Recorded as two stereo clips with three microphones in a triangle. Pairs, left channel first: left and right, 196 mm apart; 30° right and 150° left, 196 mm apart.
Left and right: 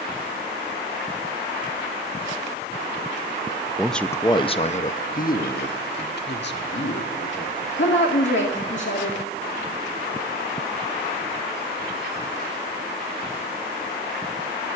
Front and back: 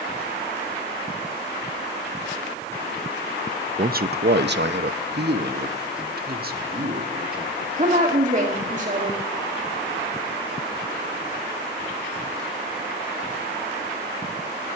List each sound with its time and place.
3.8 s a man speaking: 175° right, 0.6 m; by 7.7 s 110° left, 2 m
7.8 s a woman speaking: 100° left, 2 m